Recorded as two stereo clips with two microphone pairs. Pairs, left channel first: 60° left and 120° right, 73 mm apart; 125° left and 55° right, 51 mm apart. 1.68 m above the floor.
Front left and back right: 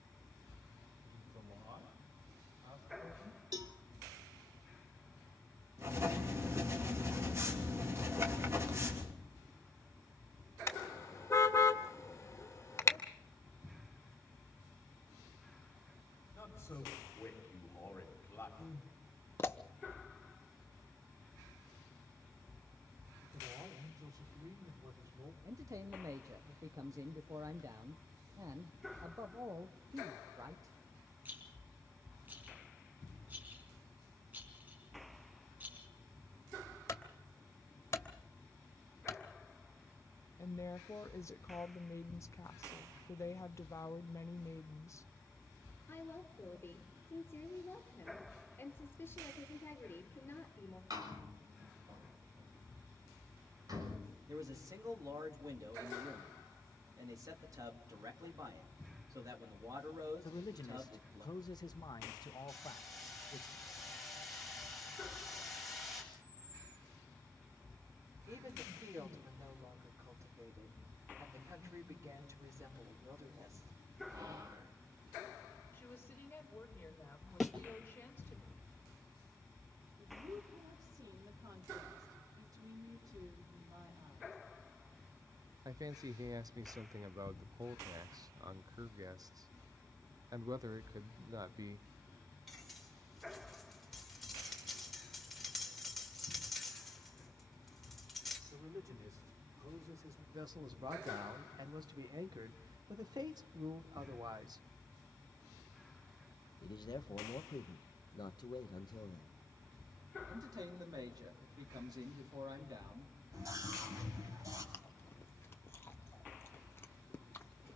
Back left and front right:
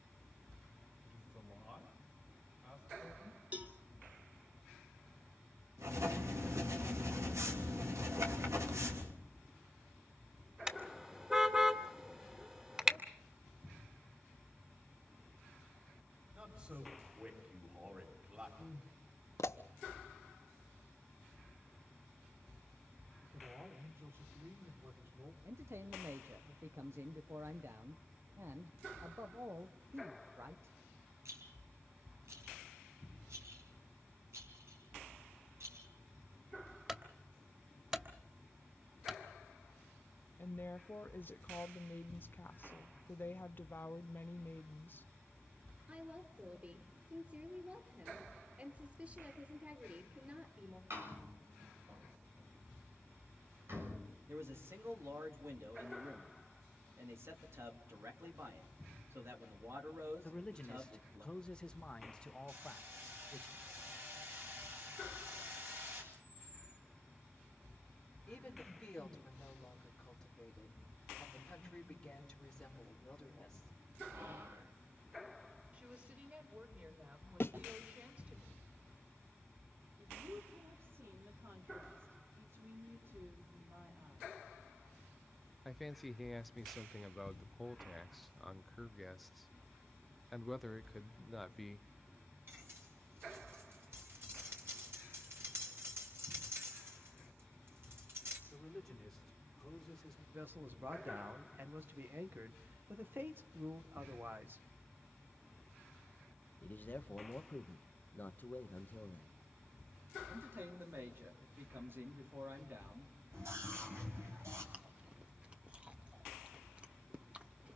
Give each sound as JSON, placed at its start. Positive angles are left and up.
{"t": 1.0, "sound": "a man speaking", "azimuth_deg": -125, "distance_m": 6.0}
{"t": 3.5, "sound": "a cowbell", "azimuth_deg": -110, "distance_m": 2.0}
{"t": 5.8, "sound": "writing", "azimuth_deg": -65, "distance_m": 3.0}
{"t": 10.7, "sound": "a car horn", "azimuth_deg": 15, "distance_m": 3.0}
{"t": 16.3, "sound": "a man speaking", "azimuth_deg": 0, "distance_m": 4.5}
{"t": 19.4, "sound": "a pop", "azimuth_deg": 115, "distance_m": 1.1}
{"t": 23.3, "sound": "a man speaking", "azimuth_deg": -90, "distance_m": 5.0}
{"t": 25.4, "sound": "a man speaking", "azimuth_deg": -80, "distance_m": 0.9}
{"t": 31.2, "sound": "a rattle", "azimuth_deg": -55, "distance_m": 4.5}
{"t": 36.9, "sound": "a clunk", "azimuth_deg": 20, "distance_m": 3.0}
{"t": 40.4, "sound": "a woman speaking", "azimuth_deg": 90, "distance_m": 0.6}
{"t": 45.9, "sound": "a woman speaking", "azimuth_deg": 5, "distance_m": 5.0}
{"t": 50.9, "sound": "a door slam", "azimuth_deg": -90, "distance_m": 6.5}
{"t": 54.3, "sound": "a man speaking", "azimuth_deg": -85, "distance_m": 3.5}
{"t": 60.2, "sound": "a man speaking", "azimuth_deg": 50, "distance_m": 1.2}
{"t": 62.5, "sound": "hammering", "azimuth_deg": -25, "distance_m": 9.0}
{"t": 66.1, "sound": "a camera shutter", "azimuth_deg": -125, "distance_m": 4.5}
{"t": 68.3, "sound": "a woman speaking", "azimuth_deg": -160, "distance_m": 4.5}
{"t": 74.1, "sound": "whispering", "azimuth_deg": -85, "distance_m": 1.7}
{"t": 75.7, "sound": "a woman speaking", "azimuth_deg": 0, "distance_m": 4.5}
{"t": 77.4, "sound": "a thud", "azimuth_deg": 150, "distance_m": 3.0}
{"t": 80.0, "sound": "a woman speaking", "azimuth_deg": -90, "distance_m": 5.0}
{"t": 85.7, "sound": "a man speaking", "azimuth_deg": -145, "distance_m": 0.6}
{"t": 92.5, "sound": "cutlery clinking", "azimuth_deg": -25, "distance_m": 4.0}
{"t": 98.5, "sound": "a man speaking", "azimuth_deg": -155, "distance_m": 5.5}
{"t": 100.3, "sound": "a man speaking", "azimuth_deg": -100, "distance_m": 1.5}
{"t": 106.6, "sound": "a man speaking", "azimuth_deg": 70, "distance_m": 1.0}
{"t": 110.3, "sound": "a man speaking", "azimuth_deg": -95, "distance_m": 3.5}
{"t": 113.3, "sound": "a scream", "azimuth_deg": -80, "distance_m": 8.0}
{"t": 114.7, "sound": "chewing", "azimuth_deg": 5, "distance_m": 1.2}